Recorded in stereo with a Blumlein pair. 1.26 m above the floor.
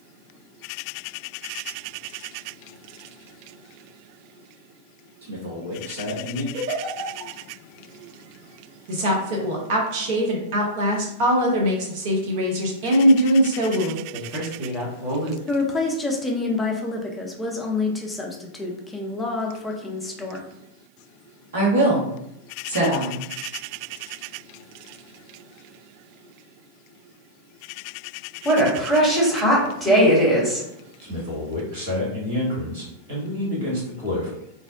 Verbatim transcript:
This outfit will outshave and outlast all other makes of safety razors, and in doing so will... To replace Justinian by Philippicus was only to substitute King Log for King Storm. I will, said I. What a precious hot day it is. Smith Oldwick sat in the entrance and leaned against the cliff.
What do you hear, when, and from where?
5.2 s a man speaking: 60° right, 0.9 m
6.5 s a giggle: 60° right, 1.8 m
8.9 s a woman speaking: 50° right, 0.7 m
14.1 s a man speaking: 30° right, 0.9 m
15.5 s a woman speaking: 10° left, 0.5 m
21.5 s a woman speaking: 60° right, 1.1 m
28.4 s a woman speaking: straight ahead, 1.1 m
31.0 s a man speaking: 50° right, 1.6 m